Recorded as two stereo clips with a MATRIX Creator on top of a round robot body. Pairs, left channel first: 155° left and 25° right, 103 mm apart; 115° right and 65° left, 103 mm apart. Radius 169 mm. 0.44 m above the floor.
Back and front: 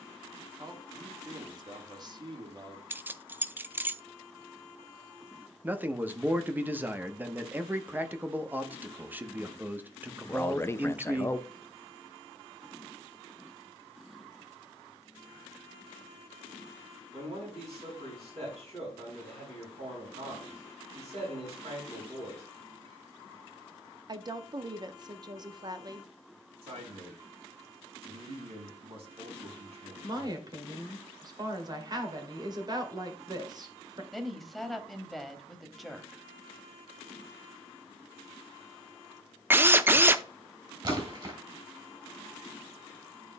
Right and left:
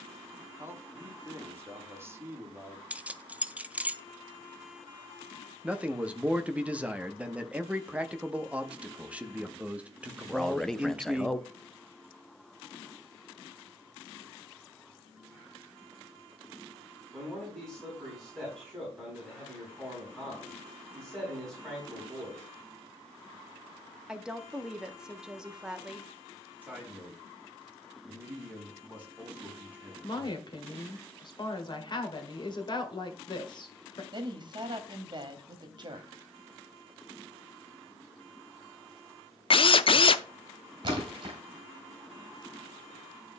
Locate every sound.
0.6 s a man speaking: 5° left, 1.9 m
2.9 s keys jangling: 15° left, 0.6 m
5.6 s a man speaking: 15° left, 1.0 m
10.3 s a man speaking: 165° left, 0.8 m
17.1 s a man speaking: 20° right, 4.5 m
24.1 s a woman speaking: 10° right, 0.9 m
26.6 s a man speaking: 10° right, 4.5 m
30.0 s a woman speaking: 70° right, 1.9 m
34.1 s a woman speaking: 65° left, 1.5 m
39.5 s a drill: 90° right, 0.7 m
40.8 s a splash: 25° left, 3 m